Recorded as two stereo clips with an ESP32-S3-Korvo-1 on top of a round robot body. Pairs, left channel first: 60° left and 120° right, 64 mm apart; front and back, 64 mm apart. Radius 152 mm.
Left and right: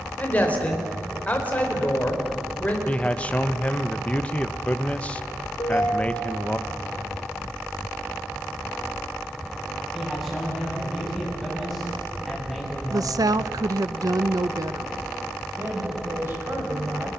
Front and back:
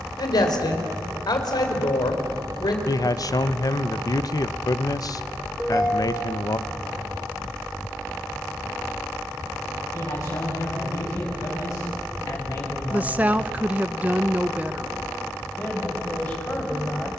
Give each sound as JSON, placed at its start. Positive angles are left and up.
{"t": 0.2, "sound": "a woman speaking", "azimuth_deg": -10, "distance_m": 4.0}
{"t": 2.9, "sound": "a man speaking", "azimuth_deg": -10, "distance_m": 1.1}
{"t": 5.6, "sound": "a ringtone", "azimuth_deg": 95, "distance_m": 3.0}
{"t": 9.9, "sound": "a man speaking", "azimuth_deg": -30, "distance_m": 8.5}
{"t": 12.9, "sound": "a woman speaking", "azimuth_deg": -115, "distance_m": 1.1}
{"t": 15.6, "sound": "a man speaking", "azimuth_deg": -65, "distance_m": 6.0}